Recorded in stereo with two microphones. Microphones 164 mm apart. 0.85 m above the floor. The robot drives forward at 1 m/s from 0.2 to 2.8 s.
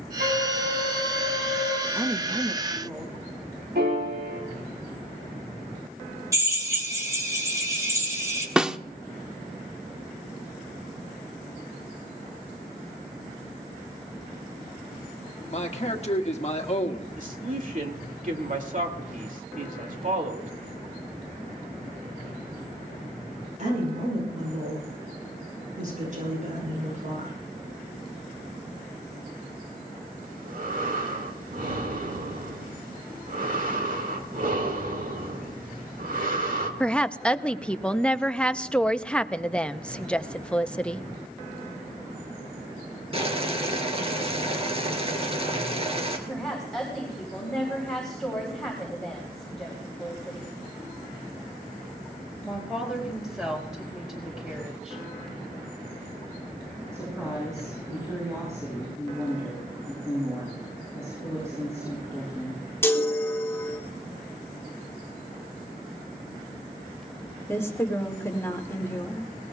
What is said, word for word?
My character is my own. The solution given by Socrates is as follows. Any moment, my lord, Mister Jellybelly in reply. Perhaps ugly people never have stories happen to them, suggested Felicity. Perhaps ugly people never have stories happen to them, suggested Felicity. My father himself took me to the carriage. Surprise and curiosity and wonder, nothing more, as Philip's instinct told him. This the girl could not endure.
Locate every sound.
0.2 s a violin: 80° right, 4 m; by 1.9 s 75° right (ahead or behind), 4 m
1.9 s a woman speaking: 20° right (ahead or behind), 0.8 m; by 3.1 s 10° right (ahead or behind), 1.5 m
3.8 s a piano: 85° right, 8 m
6.3 s a drill: 20° right (ahead or behind), 3.5 m
8.6 s a snare drum: 5° right (ahead or behind), 0.5 m
15.5 s a man speaking: 40° left (ahead or behind), 1.4 m
17.2 s a man speaking: 55° right (ahead or behind), 2 m
23.6 s a woman speaking: 50° right (ahead or behind), 10 m
30.2 s breathing: 60° right (ahead or behind), 1.7 m
36.8 s a woman speaking: 5° left (ahead or behind), 0.6 m
43.1 s boiling: 35° right (ahead or behind), 2 m
46.3 s a woman speaking: 5° left (ahead or behind), 4 m
52.4 s a woman speaking: 5° right (ahead or behind), 5 m
56.9 s a woman speaking: 15° right (ahead or behind), 8 m
62.8 s a chime: 15° left (ahead or behind), 1.1 m
67.5 s a woman speaking: 15° left (ahead or behind), 1.8 m